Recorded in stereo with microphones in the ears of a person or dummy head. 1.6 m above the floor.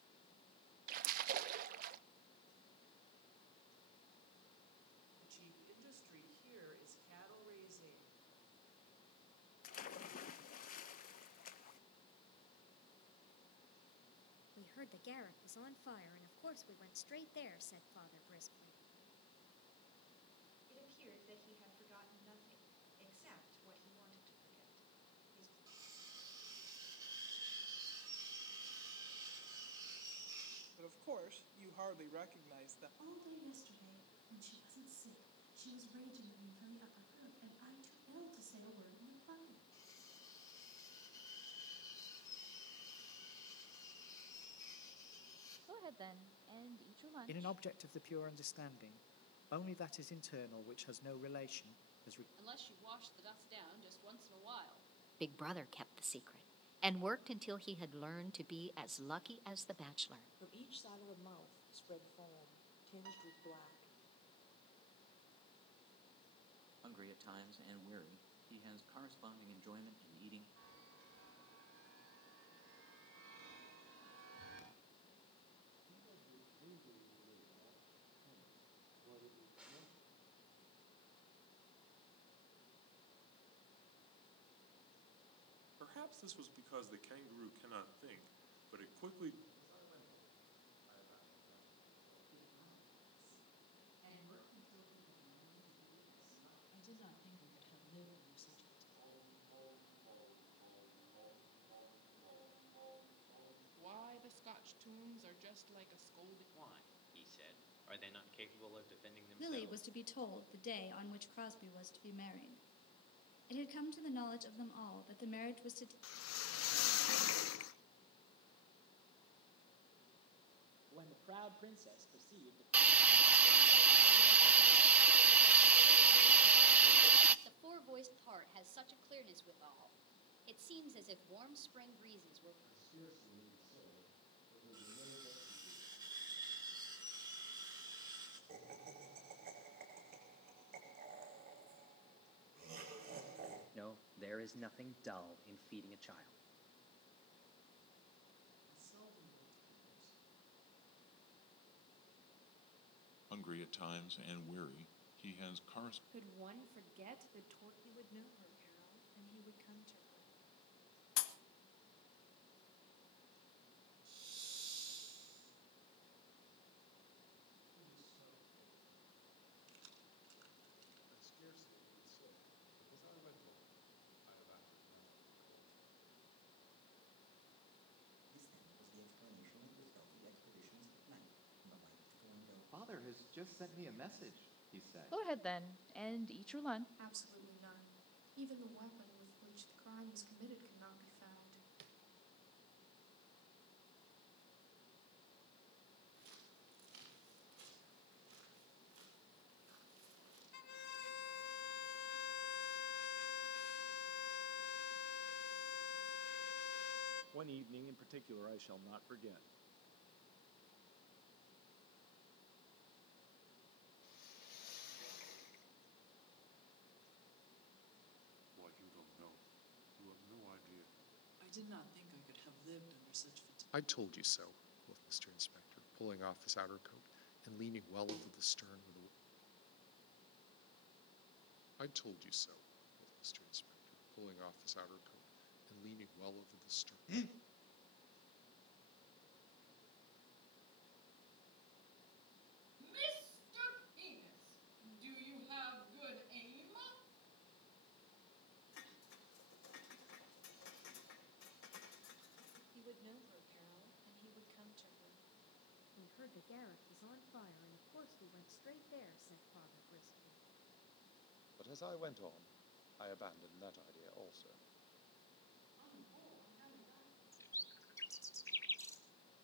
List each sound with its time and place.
0.9 s a splash: 50° right (ahead or behind), 1.0 m
5.2 s a woman speaking: 70° right (ahead or behind), 5 m
9.6 s a splash: 45° left (ahead or behind), 0.6 m
14.6 s a woman speaking: 60° left (ahead or behind), 1.0 m
20.7 s a woman speaking: 10° right (ahead or behind), 8 m
25.7 s cutlery clinking: 20° right (ahead or behind), 6.5 m
30.8 s a woman speaking: 40° right (ahead or behind), 1.2 m
33.0 s a woman speaking: 65° right (ahead or behind), 9.5 m
39.7 s cutlery clinking: 20° left (ahead or behind), 6 m
45.7 s a woman speaking: 25° right (ahead or behind), 0.8 m
47.3 s a man speaking: 60° left (ahead or behind), 0.8 m
52.4 s a woman speaking: 30° right (ahead or behind), 3 m
55.2 s a woman speaking: 5° right (ahead or behind), 0.7 m
60.4 s a woman speaking: 30° left (ahead or behind), 1.9 m
63.0 s a piano: 60° right (ahead or behind), 4 m
66.8 s a man speaking: 30° right (ahead or behind), 2.0 m
70.6 s a chime: 80° right, 8.5 m
75.9 s a man speaking: 30° right (ahead or behind), 5.5 m
79.5 s a crack: 5° right (ahead or behind), 5 m
85.8 s a man speaking: 75° right (ahead or behind), 2.5 m
89.5 s a man speaking: 60° right (ahead or behind), 9.5 m
92.3 s a woman speaking: 90° right, 9.5 m
96.7 s a woman speaking: 30° left (ahead or behind), 5.5 m
98.9 s singing: 55° right (ahead or behind), 9.5 m
103.8 s a woman speaking: 40° right (ahead or behind), 2 m
106.5 s a man speaking: 5° left (ahead or behind), 3.5 m
109.4 s a woman speaking: 50° left (ahead or behind), 1.9 m
116.0 s a whoosh: 80° left, 1.0 m
120.9 s a man speaking: 30° right (ahead or behind), 2 m
122.7 s a hiss: 10° right (ahead or behind), 1.0 m
127.5 s a woman speaking: 35° right (ahead or behind), 1.9 m
132.6 s a man speaking: 45° right (ahead or behind), 8 m
134.7 s cutlery clinking: 20° right (ahead or behind), 3.5 m
138.5 s laughter: 45° right (ahead or behind), 5 m
143.7 s a man speaking: centre (ahead or behind), 1.1 m
148.7 s a woman speaking: 75° right (ahead or behind), 9.5 m
153.3 s a man speaking: 40° left (ahead or behind), 1.1 m
156.1 s a woman speaking: 40° right (ahead or behind), 2.5 m
157.8 s a woman speaking: 45° left (ahead or behind), 3 m
161.2 s a pop: 75° left (ahead or behind), 1.7 m
164.1 s a hiss: 30° right (ahead or behind), 8 m
167.8 s a man speaking: 70° right (ahead or behind), 5.5 m
169.7 s keys jangling: 80° right, 5.5 m
171.1 s a man speaking: 60° left (ahead or behind), 4.5 m
172.8 s a man speaking: 70° left (ahead or behind), 4.5 m
178.3 s a man speaking: 65° right (ahead or behind), 7 m
182.7 s a man speaking: 10° right (ahead or behind), 2.0 m
185.1 s a woman speaking: 5° left (ahead or behind), 0.9 m
187.0 s a woman speaking: 80° right, 4 m
191.8 s tapping: 50° right (ahead or behind), 1.1 m
196.1 s footsteps: 60° right (ahead or behind), 7 m; by 200.4 s 80° right, 8 m
200.5 s a violin: 65° left (ahead or behind), 1.1 m
207.3 s a man speaking: 75° right (ahead or behind), 0.5 m
214.0 s a whoosh: 55° left (ahead or behind), 4 m
218.6 s a man speaking: 55° right (ahead or behind), 1.7 m
221.4 s a woman speaking: 70° right (ahead or behind), 3.5 m
223.7 s a man speaking: 65° left (ahead or behind), 0.5 m
228.1 s a snare drum: 35° right (ahead or behind), 4 m
231.8 s a man speaking: 60° left (ahead or behind), 0.8 m
237.1 s breathing: 60° left (ahead or behind), 1.8 m
242.8 s a shout: 30° right (ahead or behind), 10 m
248.7 s dishes clattering: 70° left (ahead or behind), 5 m
252.7 s a woman speaking: 30° right (ahead or behind), 4 m
256.0 s a woman speaking: 60° left (ahead or behind), 1.1 m
261.6 s a man speaking: 20° left (ahead or behind), 0.7 m
265.8 s a woman speaking: 55° right (ahead or behind), 6 m
267.3 s a bird: 15° left (ahead or behind), 1.0 m